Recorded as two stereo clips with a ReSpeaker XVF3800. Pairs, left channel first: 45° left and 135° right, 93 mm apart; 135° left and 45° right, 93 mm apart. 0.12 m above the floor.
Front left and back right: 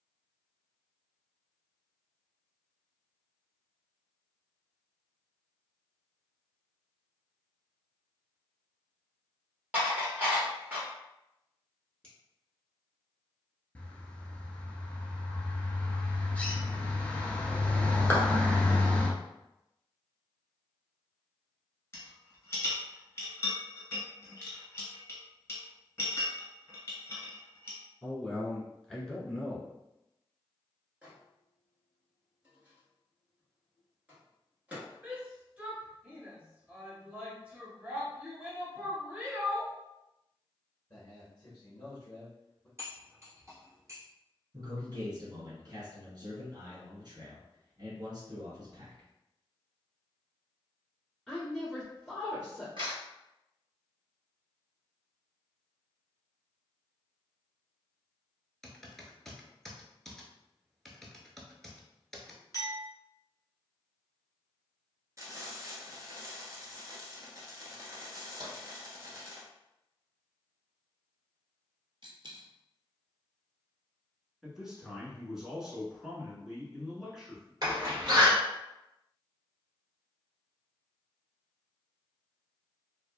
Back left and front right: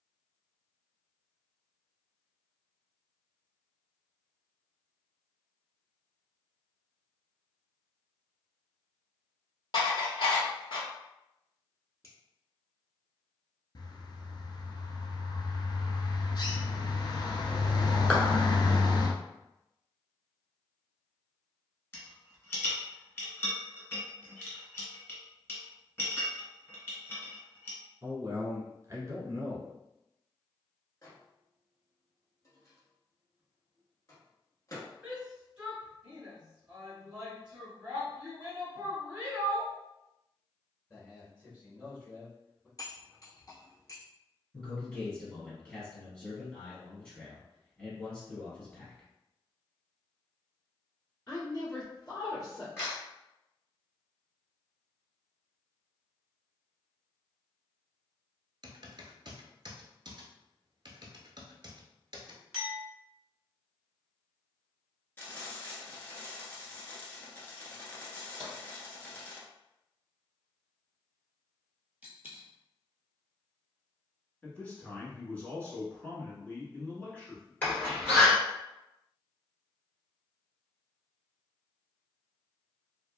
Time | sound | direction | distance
9.7 | dishes clattering | 155° left | 1.4 m
12.0 | a finger snap | 115° left | 1.0 m
13.8 | a bird | 115° left | 0.6 m
18.1 | a clap | 70° left | 0.9 m
21.9 | a rattle | 85° left | 1.6 m
28.0 | a man speaking | 35° right | 1.2 m
31.0 | a microwave | 160° left | 1.1 m
35.0 | a shout | 100° right | 1.1 m
40.9 | a man speaking | 95° left | 1.7 m
42.8 | cutlery clinking | 175° left | 1.1 m
44.5 | a man speaking | 150° right | 1.9 m
51.3 | a woman speaking | 120° left | 1.2 m
52.8 | a camera shutter | 160° right | 1.2 m
58.6 | typing on a keyboard | 40° right | 0.6 m
62.5 | a clink | 40° left | 1.2 m
65.2 | frying | 165° right | 1.0 m
68.4 | tapping | 155° right | 1.9 m
72.0 | a dropped coin | 115° right | 0.7 m
74.4 | a man speaking | 155° left | 1.0 m
77.6 | a door slam | 160° right | 1.6 m